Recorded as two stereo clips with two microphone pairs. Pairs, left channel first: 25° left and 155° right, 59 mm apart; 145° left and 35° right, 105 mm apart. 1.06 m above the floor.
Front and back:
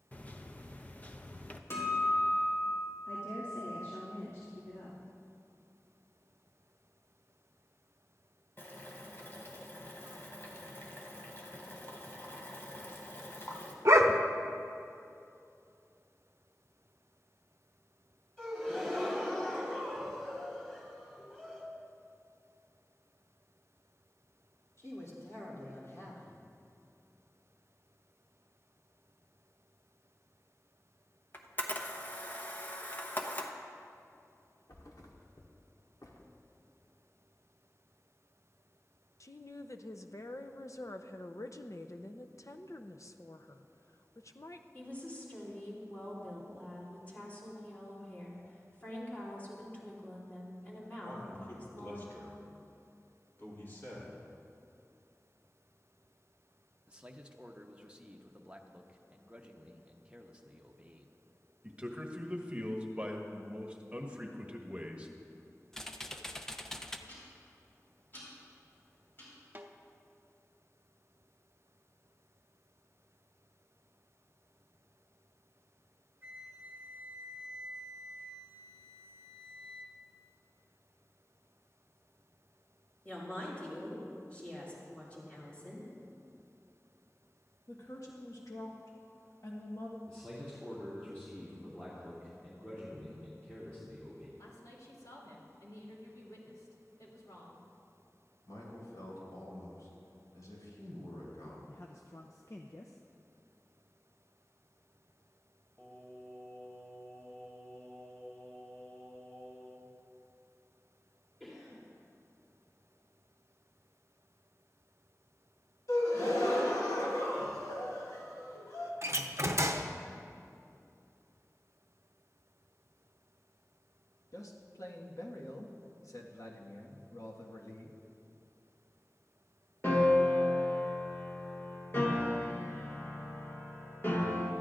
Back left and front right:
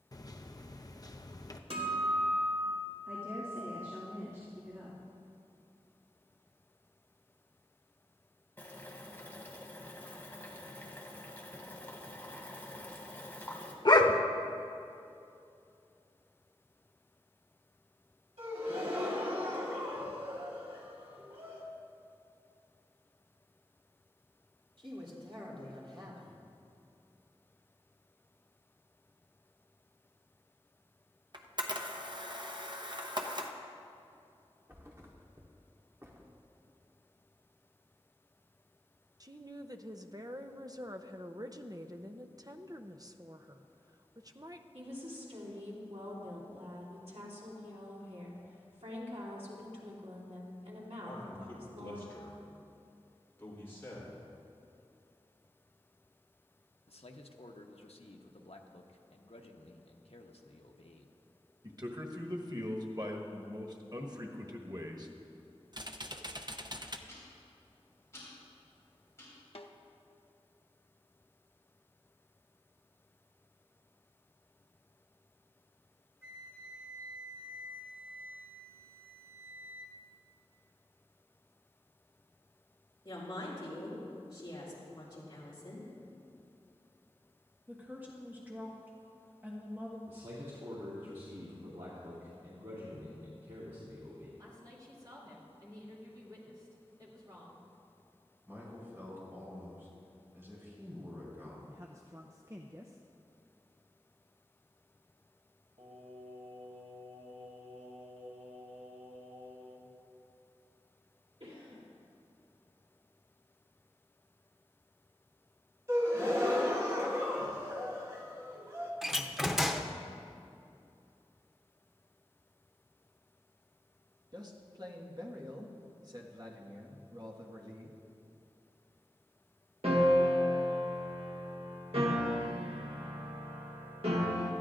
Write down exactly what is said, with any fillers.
I dare say I shall manage to keep it up. She was terribly unhappy. She knew that his very reserve had originated in a tenderness for her, which might... He was a sturdy, well-built lad with tasseled yellow hair, frank eyes with a twinkle in them, and a mouth that was long. Though he said... The slightest order was received with a black look, and grudgingly and carelessly obeyed. He took her through the fields by the most unfrequented ways. You don't mind, do you? She asked, watching Allison. The curtain was dropped, and the mother... The slightest order was received from the black look, and grudgingly and carelessly obeyed. Last night she saw him, and the interview we witnessed. It was wrong. Michael felt almost as if he were a god. Had a strong skin, yes? Just plain burial, said Vladimir, rather relieved.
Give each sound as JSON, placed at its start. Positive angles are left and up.
{"t": 0.1, "sound": "a microwave", "azimuth_deg": 85, "distance_m": 0.6}
{"t": 1.7, "sound": "a guitar", "azimuth_deg": -20, "distance_m": 3.0}
{"t": 3.1, "sound": "a woman speaking", "azimuth_deg": 20, "distance_m": 2.5}
{"t": 8.6, "sound": "boiling", "azimuth_deg": 70, "distance_m": 1.7}
{"t": 13.8, "sound": "a dog barking", "azimuth_deg": 180, "distance_m": 0.8}
{"t": 18.4, "sound": "a gasp", "azimuth_deg": -55, "distance_m": 2.5}
{"t": 24.8, "sound": "a man speaking", "azimuth_deg": -5, "distance_m": 3.0}
{"t": 31.3, "sound": "a camera shutter", "azimuth_deg": -15, "distance_m": 0.9}
{"t": 34.7, "sound": "a thud", "azimuth_deg": 25, "distance_m": 1.3}
{"t": 39.2, "sound": "a woman speaking", "azimuth_deg": 10, "distance_m": 0.6}
{"t": 44.7, "sound": "a woman speaking", "azimuth_deg": -35, "distance_m": 3.0}
{"t": 51.0, "sound": "a man speaking", "azimuth_deg": 75, "distance_m": 4.0}
{"t": 56.9, "sound": "a man speaking", "azimuth_deg": 130, "distance_m": 1.0}
{"t": 61.6, "sound": "a man speaking", "azimuth_deg": -85, "distance_m": 1.3}
{"t": 65.7, "sound": "typing on a keyboard", "azimuth_deg": -50, "distance_m": 0.6}
{"t": 67.1, "sound": "ticking", "azimuth_deg": 80, "distance_m": 5.0}
{"t": 69.5, "sound": "a snare drum", "azimuth_deg": 155, "distance_m": 0.7}
{"t": 76.2, "sound": "a flute", "azimuth_deg": -100, "distance_m": 1.2}
{"t": 83.0, "sound": "a woman speaking", "azimuth_deg": 90, "distance_m": 4.5}
{"t": 87.7, "sound": "a woman speaking", "azimuth_deg": 35, "distance_m": 1.5}
{"t": 90.1, "sound": "a man speaking", "azimuth_deg": -50, "distance_m": 2.5}
{"t": 94.4, "sound": "a woman speaking", "azimuth_deg": 15, "distance_m": 3.0}
{"t": 98.5, "sound": "a man speaking", "azimuth_deg": 30, "distance_m": 4.0}
{"t": 101.7, "sound": "a man speaking", "azimuth_deg": 15, "distance_m": 0.6}
{"t": 105.8, "sound": "singing", "azimuth_deg": -45, "distance_m": 1.8}
{"t": 111.4, "sound": "a cough", "azimuth_deg": -55, "distance_m": 3.0}
{"t": 115.9, "sound": "a gasp", "azimuth_deg": 25, "distance_m": 1.5}
{"t": 119.0, "sound": "a door slam", "azimuth_deg": -120, "distance_m": 0.7}
{"t": 124.3, "sound": "a man speaking", "azimuth_deg": 10, "distance_m": 1.5}
{"t": 129.8, "sound": "a piano", "azimuth_deg": -20, "distance_m": 1.3}